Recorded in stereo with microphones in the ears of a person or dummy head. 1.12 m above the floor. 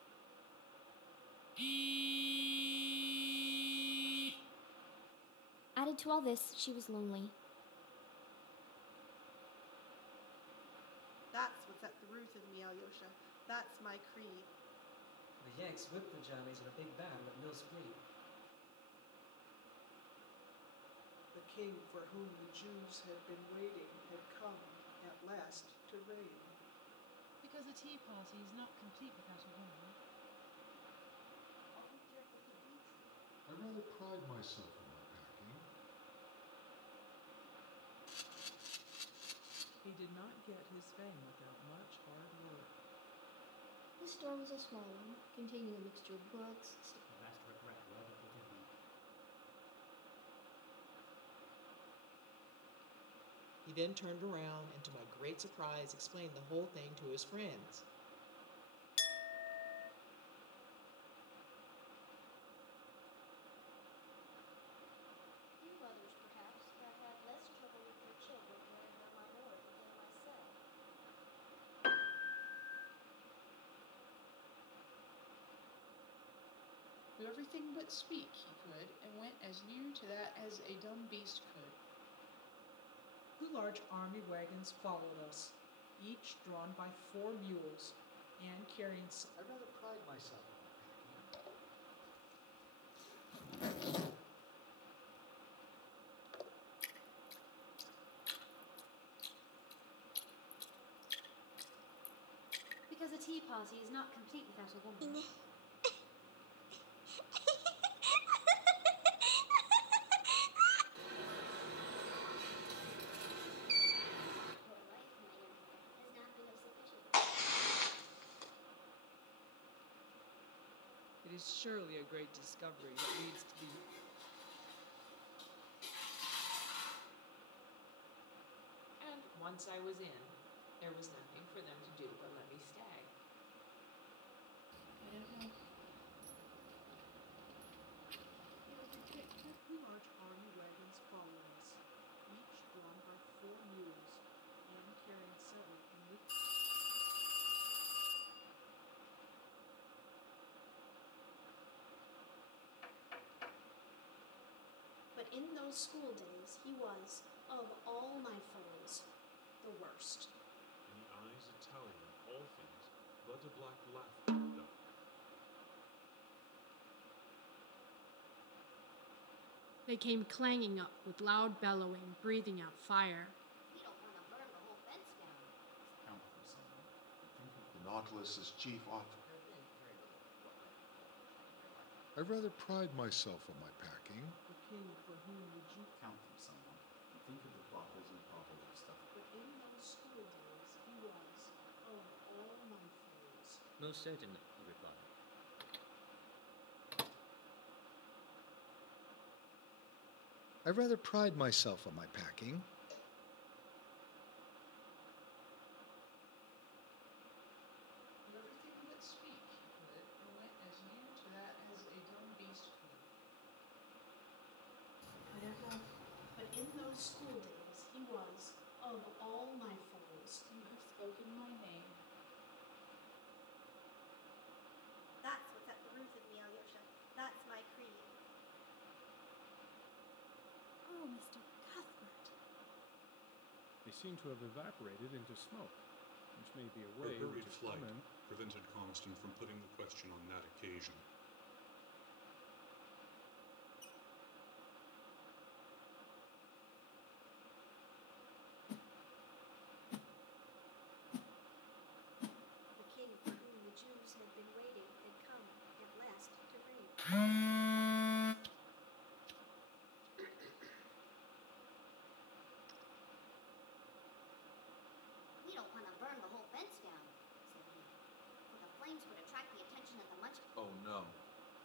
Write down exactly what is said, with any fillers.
Added to all this, she was lonely. That's what's at the root of me, Alyosha. That's my creed. The Yanks whipped the Johnnies in a big battle at Mill Spring. The king for whom the Jews had been waiting had come, at last, to reign. Because the Tea Party is not complete without a woman. I rather pride myself in my packing. He did not get his fame without much hard work. The store was a small one, containing a mixture of books. The master regret well that within me. He then turned around and, to my great surprise, explained the whole thing to his friends. Few mothers, perhaps, have had less trouble with their children during their minority than myself. Do everything but speak, he could, and went as near to that as a dumb beast could. Two large army wagons followed us, each drawn by four mules, and carrying... I rather pride myself in my packing. Because a tea party is not complete without a woman. It is surely a great discovery that leads to the... And once I was in, there was nothing for them to do but let me stay. I don't know. Two large army wagons followed us, each drawn by four mules, and carrying several enriched... But in those school days, he was, of all my foes, the worst. In the eyes of Talion, all things led to black laughter and dark. They came clanging up with loud bellowing, breathing out fire. We don't want to burn the whole fence down. Count for someone. The Nautilus is chief officer. I rather pride myself on my packing. The king for whom would you count from someone? And think of the plotters and plotters of stuff. But in those school days, he was, of all my foes. Most certainly, he replied. I rather pride myself on my packing. Everything but speak, he could, and went as near to that as a dumb beast could. I don't know. But in those school days, he was, of all my foes, you have spoken my name. That's what's at the root of me, Alyosha. That's my creed. Oh, Mister Cuthbert. They seem to have evaporated into smoke, which may be a way Her hurried flight common... prevented Coniston from putting the question on that occasion. The king for whom the Jews had been waiting had come at last to reign. We don't want to burn the whole fence down, said he. For the flames would attract the attention of the much... Oh, no.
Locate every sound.
1.6 s a phone buzzing: 5° right (ahead or behind), 1.5 m
5.8 s a woman speaking: 35° left (ahead or behind), 0.7 m
11.3 s a woman speaking: 20° left (ahead or behind), 1.6 m
15.4 s a man speaking: 80° left, 5.5 m
21.3 s a woman speaking: 70° left (ahead or behind), 3 m
27.4 s a woman speaking: 35° right (ahead or behind), 1.1 m
31.7 s a man speaking: 55° left (ahead or behind), 6.5 m
33.5 s a man speaking: 25° left (ahead or behind), 4 m
38.1 s a camera shutter: 70° left (ahead or behind), 1.8 m
39.8 s a woman speaking: 65° left (ahead or behind), 1.4 m
44.0 s a woman speaking: 10° right (ahead or behind), 1.7 m
47.1 s a man speaking: 35° left (ahead or behind), 6 m
53.7 s a woman speaking: 35° right (ahead or behind), 1.0 m
59.0 s a clink: 65° left (ahead or behind), 1.1 m
65.6 s a woman speaking: 60° left (ahead or behind), 8 m
71.8 s a piano: 40° left (ahead or behind), 2 m
77.2 s a woman speaking: 25° left (ahead or behind), 1.7 m
83.4 s a woman speaking: 50° left (ahead or behind), 2.5 m
89.4 s a man speaking: 25° left (ahead or behind), 3.5 m
91.3 s a zipper: 25° left (ahead or behind), 1.5 m
96.8 s dripping: 20° left (ahead or behind), 3 m
102.9 s a woman speaking: 35° left (ahead or behind), 3.5 m
105.0 s laughter: 50° right (ahead or behind), 0.5 m
111.0 s an alarm: 45° right (ahead or behind), 2.0 m
114.6 s a woman speaking: 50° left (ahead or behind), 7.5 m
117.1 s a crack: 65° left (ahead or behind), 3.5 m
121.2 s a woman speaking: 45° right (ahead or behind), 0.6 m
122.8 s dishes clattering: 60° left (ahead or behind), 7 m
129.0 s a woman speaking: 70° left (ahead or behind), 4 m
134.7 s a child speaking: 40° right (ahead or behind), 0.8 m
139.7 s a woman speaking: 55° right (ahead or behind), 0.9 m
146.3 s a phone ringing: 50° left (ahead or behind), 7.5 m
152.8 s knocking: 25° left (ahead or behind), 3 m
155.2 s a woman speaking: 70° left (ahead or behind), 3 m
160.9 s a man speaking: 5° left (ahead or behind), 1.4 m
164.3 s a snare drum: 70° right (ahead or behind), 0.6 m
169.9 s a woman speaking: 45° right (ahead or behind), 0.5 m
173.7 s a woman speaking: 55° left (ahead or behind), 4 m
176.1 s a man speaking: 80° left, 6.5 m
177.7 s a man speaking: 25° left (ahead or behind), 2 m
179.3 s a man speaking: 80° left, 6.5 m
182.2 s a man speaking: 50° left (ahead or behind), 0.6 m
184.5 s a woman speaking: 25° right (ahead or behind), 0.8 m
186.0 s a man speaking: 85° left, 6 m
189.1 s a woman speaking: 55° left (ahead or behind), 4 m
193.8 s a man speaking: 40° right (ahead or behind), 0.8 m
195.6 s a microwave: 10° right (ahead or behind), 0.6 m
200.7 s a man speaking: 50° left (ahead or behind), 0.5 m
202.9 s a cowbell: 80° left, 3 m
208.2 s a woman speaking: 75° left (ahead or behind), 5.5 m
215.0 s a child speaking: 60° left (ahead or behind), 2 m
216.4 s a woman speaking: 40° left (ahead or behind), 9 m
220.5 s a woman speaking: 75° left (ahead or behind), 4.5 m
225.2 s a woman speaking: 65° left (ahead or behind), 3 m
230.8 s a woman speaking: 15° left (ahead or behind), 1.3 m
233.8 s a man speaking: 15° left (ahead or behind), 0.5 m
237.0 s a man speaking: 40° right (ahead or behind), 1.0 m
243.8 s a squeak: 20° left (ahead or behind), 3.5 m
248.7 s a whoosh: 60° left (ahead or behind), 0.9 m
252.8 s a woman speaking: 55° right (ahead or behind), 1.5 m
257.0 s a phone buzzing: 10° left (ahead or behind), 0.8 m
258.4 s a whoosh: 65° right (ahead or behind), 0.5 m
260.2 s throat clearing: 40° right (ahead or behind), 2 m
265.4 s a woman speaking: 55° left (ahead or behind), 3 m
270.6 s a man speaking: 25° left (ahead or behind), 2 m